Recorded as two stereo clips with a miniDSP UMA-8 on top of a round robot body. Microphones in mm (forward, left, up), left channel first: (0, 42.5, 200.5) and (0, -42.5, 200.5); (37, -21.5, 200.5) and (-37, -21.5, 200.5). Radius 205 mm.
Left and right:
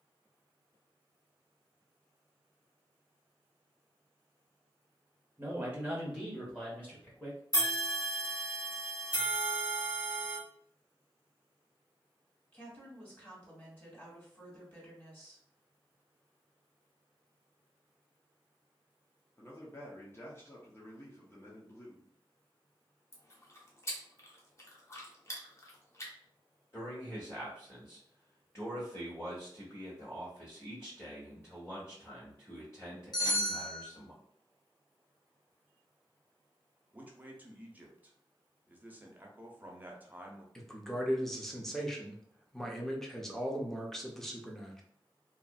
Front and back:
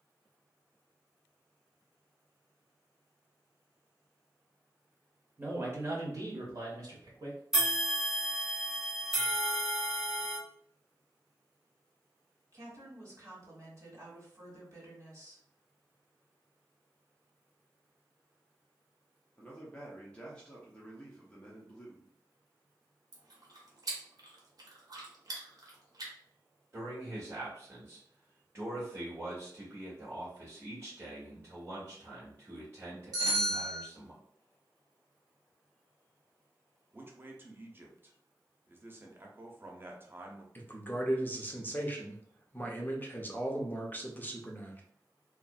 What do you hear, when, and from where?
5.4 s a man speaking: 130° right, 1.0 m; by 7.4 s 150° left, 1.4 m
7.5 s a bell: 100° left, 1.6 m
12.5 s a woman speaking: 150° left, 1.9 m
19.4 s a man speaking: 65° left, 1.0 m
23.1 s chewing: 145° left, 0.9 m
26.7 s a man speaking: 135° left, 1.7 m
33.1 s a bell: 135° left, 0.7 m
36.9 s a man speaking: 145° right, 0.9 m
40.5 s a man speaking: 10° left, 0.9 m